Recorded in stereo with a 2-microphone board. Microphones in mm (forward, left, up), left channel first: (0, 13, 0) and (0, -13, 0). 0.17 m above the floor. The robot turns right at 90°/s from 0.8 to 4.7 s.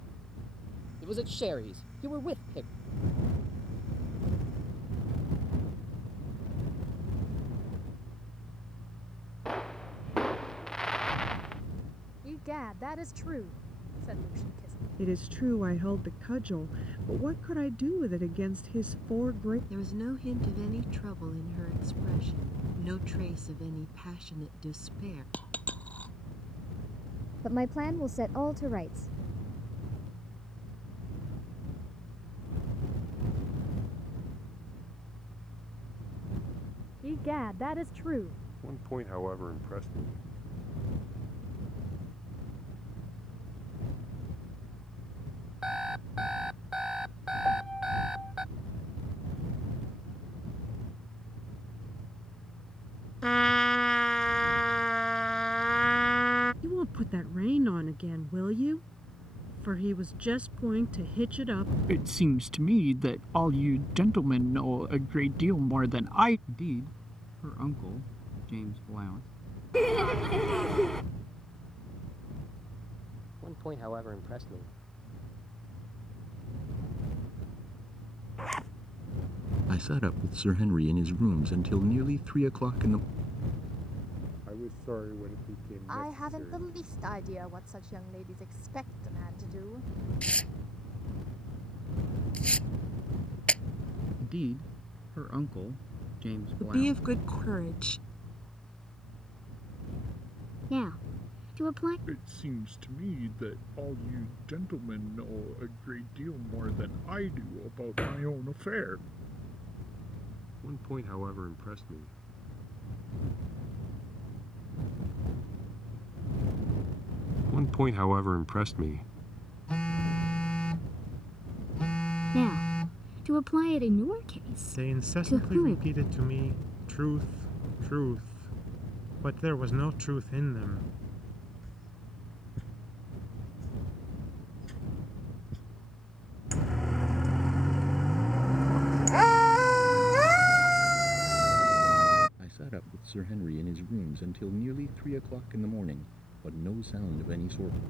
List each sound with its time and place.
1.0 s a man speaking: 165° left; by 2.7 s 45° right
9.4 s a pop: 20° left (ahead or behind)
12.2 s a woman speaking: 25° right (ahead or behind)
15.0 s a woman speaking: 55° right (ahead or behind)
19.7 s a woman speaking: 30° right (ahead or behind)
25.3 s a dropped coin: 70° left (ahead or behind)
27.4 s a woman speaking: 10° right (ahead or behind)
37.0 s a woman speaking: 10° right (ahead or behind)
38.6 s a man speaking: 15° left (ahead or behind)
45.6 s an alarm clock: 25° right (ahead or behind)
47.5 s a piano: 25° left (ahead or behind)
53.2 s a trumpet: 20° left (ahead or behind)
56.6 s a woman speaking: 50° right (ahead or behind)
61.9 s a man speaking: 20° right (ahead or behind)
66.5 s a man speaking: 20° left (ahead or behind)
69.7 s laughter: 15° left (ahead or behind)
73.4 s a man speaking: 30° right (ahead or behind)
78.4 s a zipper: 10° left (ahead or behind)
79.7 s a man speaking: 40° right (ahead or behind)
84.5 s a man speaking: 35° right (ahead or behind)
85.9 s a woman speaking: 35° right (ahead or behind)
90.2 s tearing paper: 50° left (ahead or behind)
94.2 s a man speaking: 35° right (ahead or behind)
96.6 s a woman speaking: 40° left (ahead or behind)
100.7 s a woman speaking: 35° right (ahead or behind)
102.1 s a man speaking: 35° right (ahead or behind)
108.0 s a thud: 55° left (ahead or behind)
110.6 s a man speaking: 35° right (ahead or behind)
117.5 s a man speaking: 20° right (ahead or behind)
119.7 s a phone buzzing: 40° left (ahead or behind)
122.3 s a woman speaking: 20° right (ahead or behind)
124.8 s a man speaking: 40° right (ahead or behind)
131.6 s a whoosh: 10° right (ahead or behind)
136.5 s a siren: centre (ahead or behind); by 142.3 s 10° right (ahead or behind)
142.4 s a man speaking: 60° right (ahead or behind)